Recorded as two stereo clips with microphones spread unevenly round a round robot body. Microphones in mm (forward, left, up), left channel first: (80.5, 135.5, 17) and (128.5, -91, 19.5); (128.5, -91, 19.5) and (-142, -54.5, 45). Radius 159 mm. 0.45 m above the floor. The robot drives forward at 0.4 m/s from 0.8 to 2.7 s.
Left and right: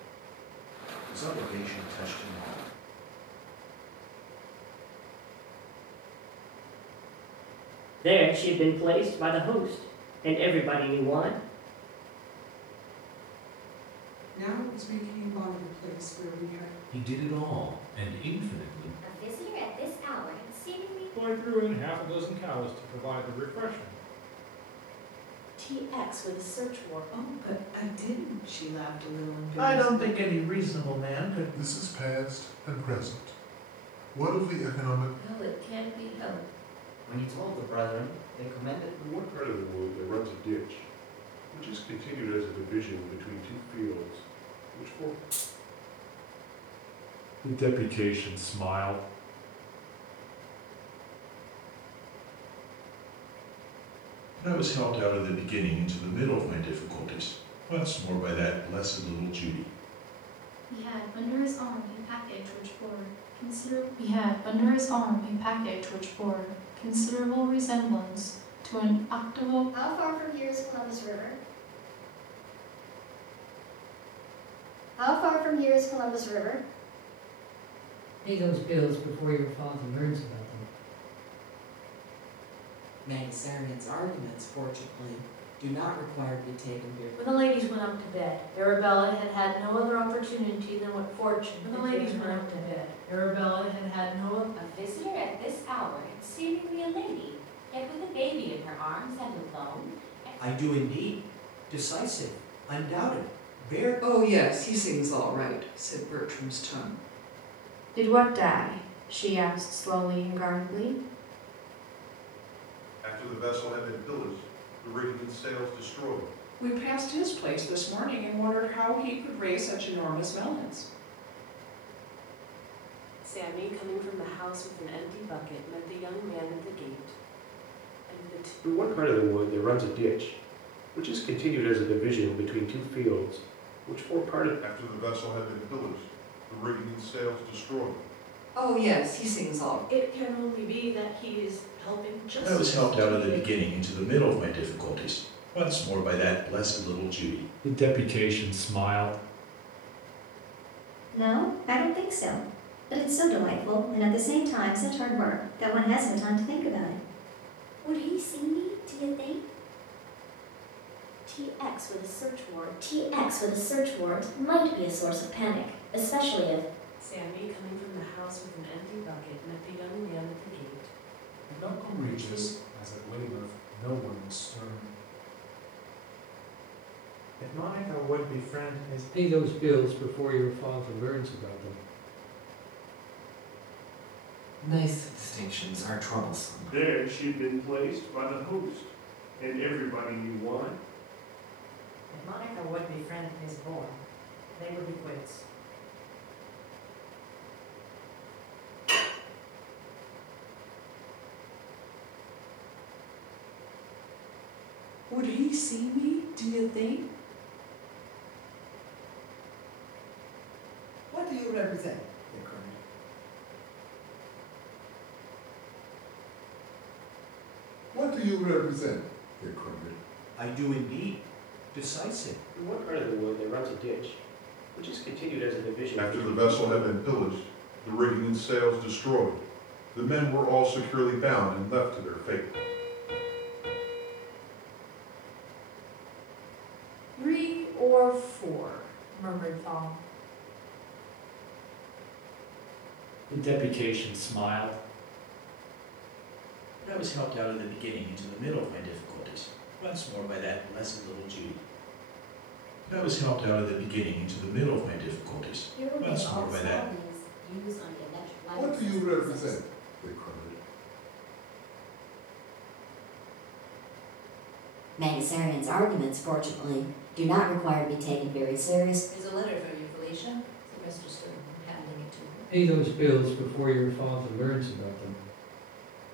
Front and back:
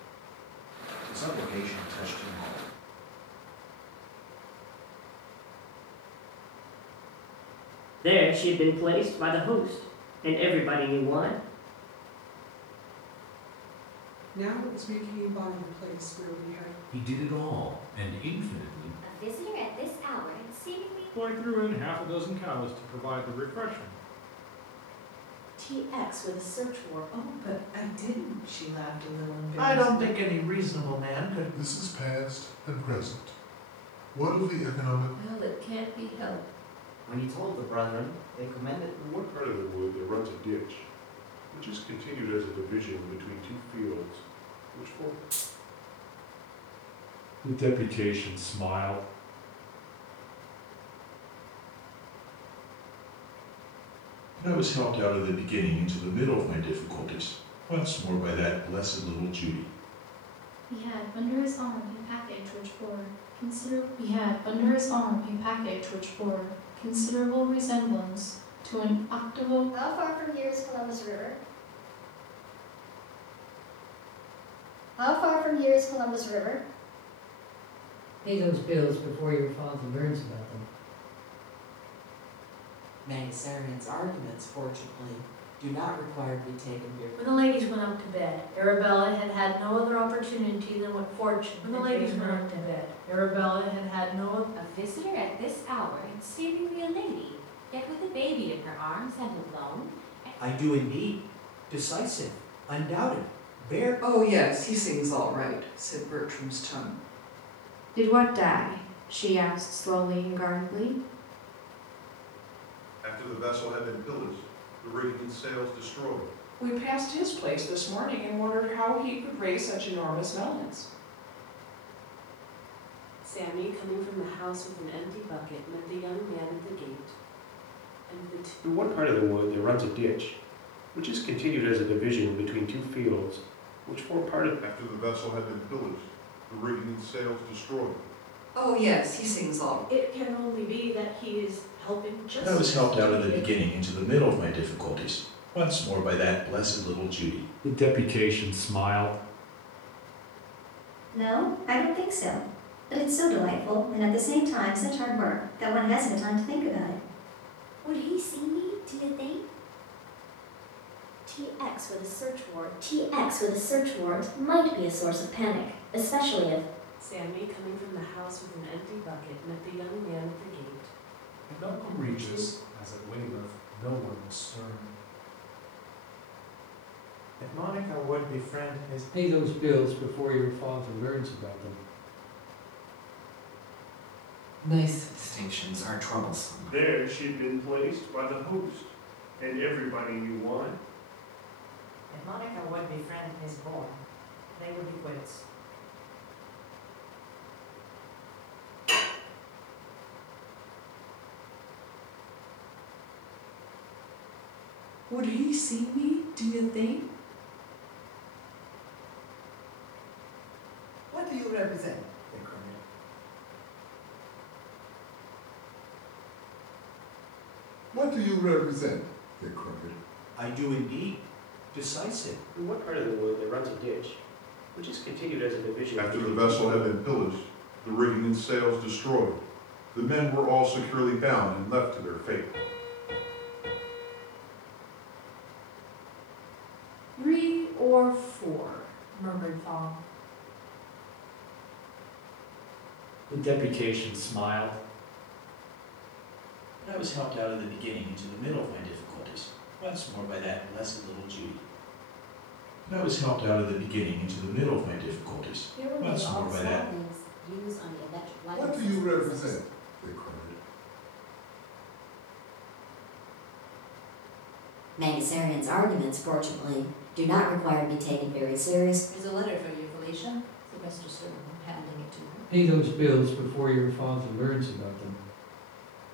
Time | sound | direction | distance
1.1 | a man speaking | straight behind | 1.1 m
8.0 | a man speaking | 105° right | 0.9 m
14.3 | a woman speaking | 170° right | 2.0 m
16.9 | a man speaking | 55° right | 0.9 m
19.0 | a woman speaking | 120° left | 0.9 m
21.1 | a man speaking | 95° right | 0.8 m
25.6 | a woman speaking | 90° left | 0.8 m
27.1 | a woman speaking | 90° left | 1.2 m
29.6 | a woman speaking | 160° left | 1.9 m
31.6 | a man speaking | 10° right | 0.8 m
35.2 | a woman speaking | 160° right | 2.0 m
37.1 | a man speaking | 120° left | 1.2 m
39.0 | a man speaking | 145° right | 1.3 m
45.3 | keys jangling | 170° left | 1.6 m
47.4 | a man speaking | 25° left | 0.8 m
54.4 | a man speaking | 130° left | 1.7 m
60.7 | a woman speaking | 110° left | 1.4 m
64.0 | a woman speaking | 20° left | 0.9 m
69.7 | a woman speaking | 90° left | 0.9 m
75.0 | a woman speaking | 130° right | 0.7 m
78.2 | a man speaking | 110° left | 1.4 m
83.0 | a woman speaking | 85° left | 1.2 m
87.2 | a woman speaking | 170° left | 1.5 m
91.6 | a woman speaking | 170° right | 1.7 m
94.5 | a woman speaking | 145° right | 1.9 m
100.4 | a man speaking | 115° left | 1.5 m
104.0 | a woman speaking | 85° left | 1.3 m
108.0 | a woman speaking | 45° right | 0.7 m
113.0 | a man speaking | 140° left | 1.6 m
116.6 | a woman speaking | 100° left | 1.2 m
123.2 | a woman speaking | 30° left | 0.7 m
128.6 | a man speaking | 130° right | 0.8 m
134.6 | a man speaking | 85° left | 0.7 m
138.6 | a woman speaking | 175° right | 1.0 m
139.9 | a woman speaking | 110° left | 1.5 m
142.4 | a man speaking | 135° left | 1.6 m
147.6 | a man speaking | 70° right | 0.7 m
151.1 | a woman speaking | 75° left | 1.3 m
157.8 | a woman speaking | 155° left | 1.9 m
161.3 | a woman speaking | 170° right | 0.7 m
162.8 | a woman speaking | 95° left | 0.9 m
167.0 | a woman speaking | 130° left | 1.4 m
171.5 | a man speaking | 55° left | 0.7 m
177.4 | a man speaking | 125° right | 0.9 m
179.1 | a man speaking | 120° right | 0.7 m
184.6 | a man speaking | 175° left | 1.7 m
186.7 | a man speaking | 165° right | 1.7 m
192.1 | a man speaking | 155° right | 1.7 m
198.9 | dishes clattering | 170° right | 2.0 m
205.1 | a woman speaking | 165° left | 0.8 m
211.1 | a man speaking | 165° left | 2.0 m
217.9 | a man speaking | 155° right | 1.8 m
220.4 | a man speaking | 150° right | 1.5 m
222.6 | a man speaking | 160° left | 1.1 m
226.0 | a man speaking | 150° left | 1.3 m
232.5 | a piano | 115° left | 1.7 m
237.2 | a woman speaking | 25° right | 0.8 m
243.3 | a man speaking | 90° left | 1.1 m
246.8 | a man speaking | 95° left | 1.3 m
252.8 | a man speaking | 95° left | 1.5 m
255.8 | a woman speaking | 140° left | 1.6 m
258.5 | a man speaking | 175° left | 1.8 m
265.0 | a woman speaking | 145° right | 1.8 m
269.1 | a woman speaking | 130° left | 1.1 m
272.5 | a man speaking | 135° left | 1.1 m